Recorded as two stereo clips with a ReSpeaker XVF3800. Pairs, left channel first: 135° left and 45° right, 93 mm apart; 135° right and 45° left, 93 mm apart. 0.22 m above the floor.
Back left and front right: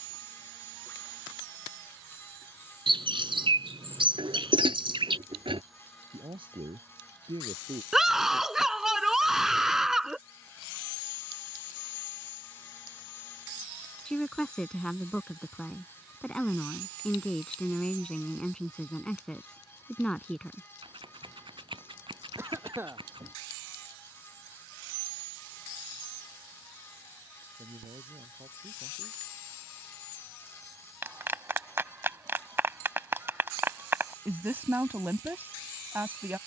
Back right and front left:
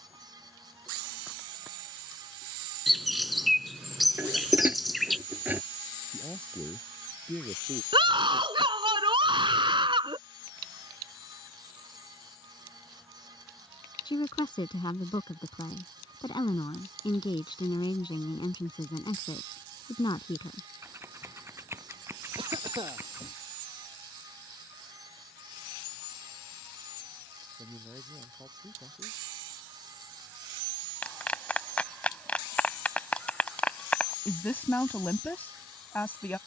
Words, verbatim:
The osprey gave a food. She requested to have the book of the play, but Eleanor, engaged in arranging the entrances and exits, did not heed her. Have you married me on top two countries? Is this Mount Olympus? Asked the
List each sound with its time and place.
2.9 s a bird: 45° right
4.2 s dishes clattering: 25° right
6.1 s a man speaking: 60° right
7.9 s a scream: 40° left
14.1 s a woman speaking: 145° right
20.8 s scissors: 20° right
22.4 s a cough: 20° left
27.6 s a man speaking: 30° right
31.0 s a clap: 75° right
34.2 s a woman speaking: 90° right